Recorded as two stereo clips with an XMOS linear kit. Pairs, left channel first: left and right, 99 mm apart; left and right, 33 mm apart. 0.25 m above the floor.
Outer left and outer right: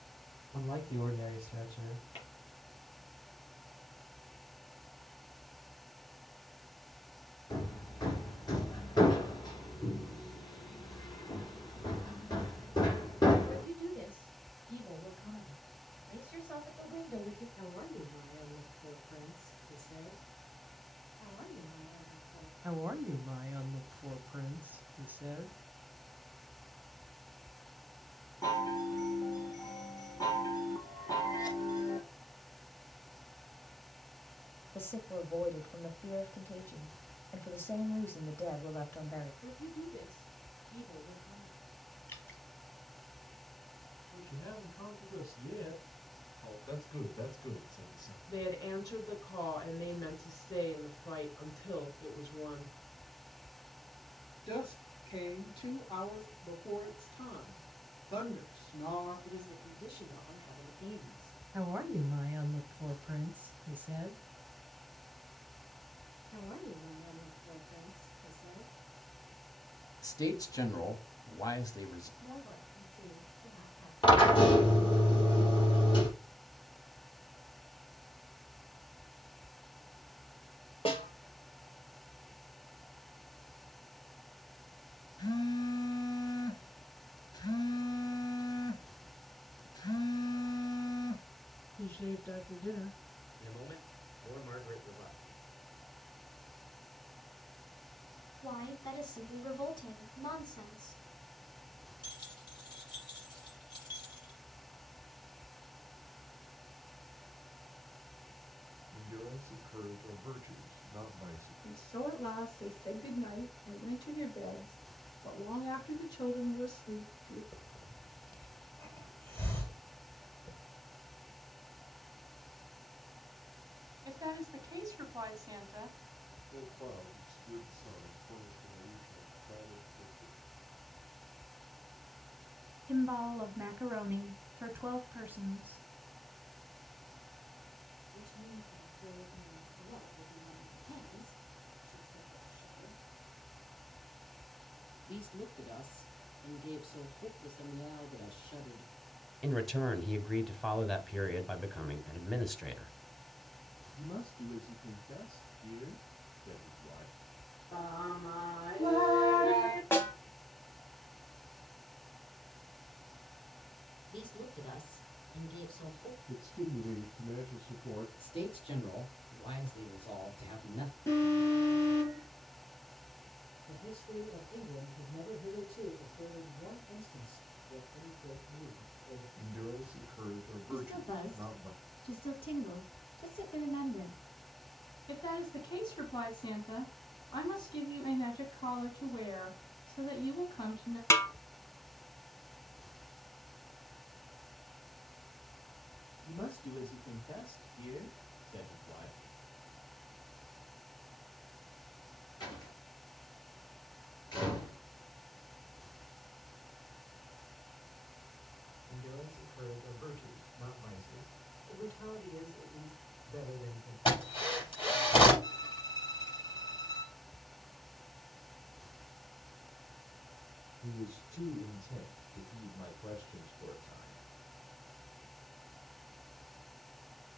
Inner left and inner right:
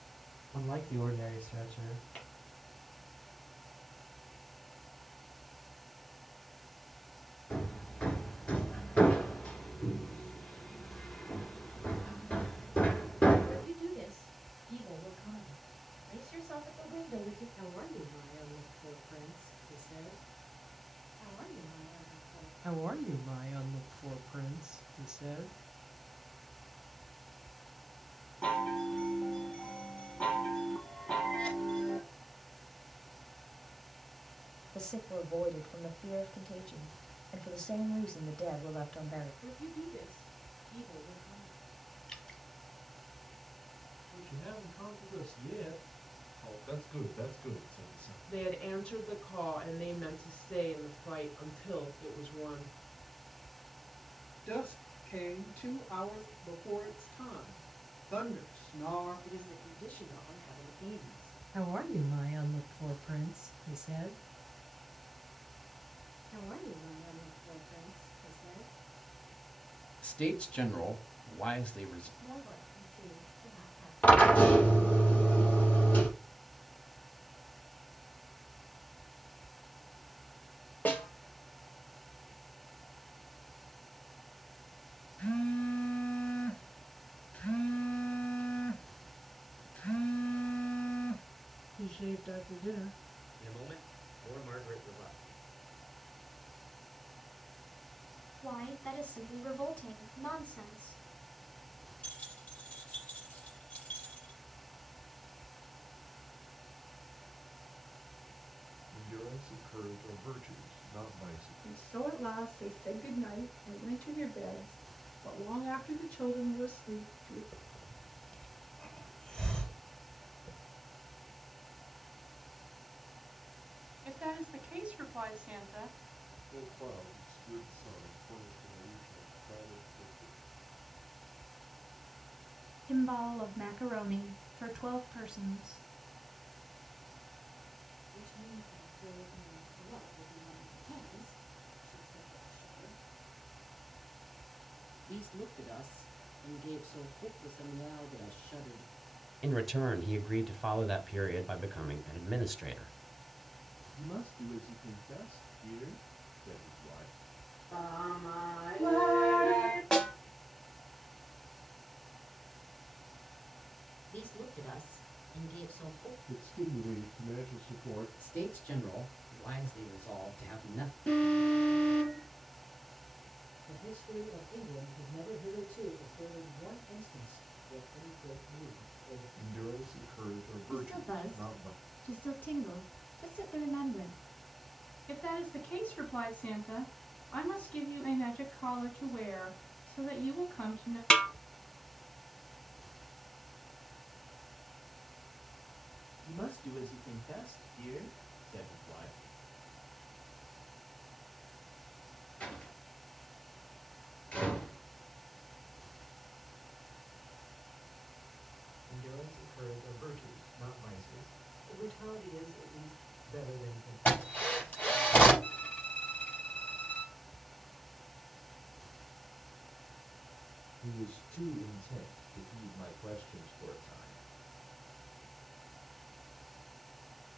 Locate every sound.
0.5 s a man speaking: 50° left (ahead or behind), 4 m; by 2.0 s 35° left (ahead or behind), 4.5 m
2.1 s tapping: 55° left (ahead or behind), 4 m
7.5 s hammering: 45° left (ahead or behind), 2.5 m
13.5 s a woman speaking: 20° left (ahead or behind), 1.9 m
17.6 s a woman speaking: 45° left (ahead or behind), 3 m
21.2 s a woman speaking: 50° left (ahead or behind), 5.5 m
22.6 s a woman speaking: 20° right (ahead or behind), 0.9 m
28.4 s a chime: 35° left (ahead or behind), 1.5 m
34.8 s a woman speaking: 25° left (ahead or behind), 1.2 m
39.4 s a woman speaking: 45° left (ahead or behind), 5 m
42.1 s dripping: 25° left (ahead or behind), 1.7 m
44.1 s a man speaking: 30° left (ahead or behind), 3 m
46.6 s a man speaking: 45° left (ahead or behind), 2.5 m
48.3 s a woman speaking: 40° left (ahead or behind), 3 m
54.5 s a woman speaking: 55° left (ahead or behind), 4 m
59.2 s a man speaking: 45° left (ahead or behind), 3 m
61.5 s a woman speaking: 20° right (ahead or behind), 1.2 m
66.3 s a woman speaking: 50° left (ahead or behind), 4 m
70.0 s a man speaking: 40° left (ahead or behind), 1.5 m
72.2 s a woman speaking: 40° left (ahead or behind), 3 m
74.0 s a drill: 55° left (ahead or behind), 3.5 m
80.8 s a snare drum: 70° left (ahead or behind), 2 m
85.2 s a phone buzzing: 45° left (ahead or behind), 0.6 m
91.8 s a woman speaking: 25° left (ahead or behind), 2.5 m
93.4 s a man speaking: 25° left (ahead or behind), 2 m
98.4 s a woman speaking: 50° left (ahead or behind), 2.5 m
102.0 s keys jangling: 50° left (ahead or behind), 5 m
108.9 s a man speaking: 30° right (ahead or behind), 1.0 m
111.6 s a woman speaking: 50° left (ahead or behind), 4.5 m
117.5 s a hiss: 25° left (ahead or behind), 2.5 m
124.0 s a woman speaking: 35° right (ahead or behind), 1.7 m
126.5 s a man speaking: 40° left (ahead or behind), 5 m
132.9 s a woman speaking: 20° right (ahead or behind), 1.1 m
138.1 s a woman speaking: 50° left (ahead or behind), 5 m
145.1 s a woman speaking: 55° left (ahead or behind), 3.5 m
149.4 s a man speaking: centre (ahead or behind), 1.1 m
153.9 s a man speaking: 50° left (ahead or behind), 2.5 m
157.7 s singing: 50° left (ahead or behind), 2.5 m
159.9 s a snare drum: 25° left (ahead or behind), 1.6 m
164.1 s a woman speaking: 60° left (ahead or behind), 2.5 m
166.3 s a man speaking: 30° left (ahead or behind), 3 m
168.2 s a man speaking: 65° left (ahead or behind), 3.5 m
171.1 s an alarm: 25° left (ahead or behind), 4.5 m
173.7 s a man speaking: 65° left (ahead or behind), 3 m
179.4 s a man speaking: 15° right (ahead or behind), 1.4 m
180.7 s a woman speaking: 65° left (ahead or behind), 2.5 m
185.1 s a woman speaking: 50° left (ahead or behind), 2.5 m
191.1 s a snare drum: 30° left (ahead or behind), 1.0 m
196.2 s a man speaking: 60° left (ahead or behind), 5 m
202.4 s a door slam: 45° left (ahead or behind), 4 m
208.9 s a man speaking: 25° left (ahead or behind), 2.5 m
214.1 s a drill: 60° left (ahead or behind), 5 m
215.4 s a violin: 40° left (ahead or behind), 0.9 m
220.8 s a man speaking: 40° left (ahead or behind), 3 m